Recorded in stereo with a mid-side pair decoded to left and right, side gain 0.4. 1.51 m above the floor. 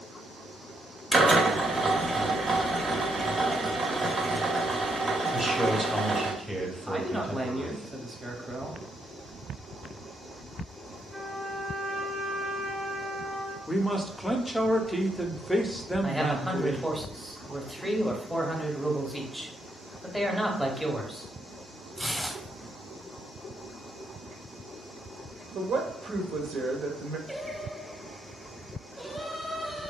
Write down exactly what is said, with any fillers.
This shows how much you cared for. I do not blame you, said the Scarecrow. We must clench our teeth and face them. I have a hundred horses, worth three or four hundred rubles each, but they are not like yours. But what proof was there that the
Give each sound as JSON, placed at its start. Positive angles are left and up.
{"t": 1.1, "sound": "a drill", "azimuth_deg": -30, "distance_m": 0.6}
{"t": 5.3, "sound": "a man speaking", "azimuth_deg": -5, "distance_m": 0.8}
{"t": 6.9, "sound": "a man speaking", "azimuth_deg": -20, "distance_m": 0.7}
{"t": 11.1, "sound": "a trumpet", "azimuth_deg": -5, "distance_m": 0.7}
{"t": 13.7, "sound": "a man speaking", "azimuth_deg": 10, "distance_m": 0.6}
{"t": 16.0, "sound": "a man speaking", "azimuth_deg": 0, "distance_m": 0.8}
{"t": 22.0, "sound": "tearing paper", "azimuth_deg": 0, "distance_m": 0.9}
{"t": 25.6, "sound": "a woman speaking", "azimuth_deg": -60, "distance_m": 0.6}
{"t": 27.3, "sound": "singing", "azimuth_deg": 0, "distance_m": 0.9}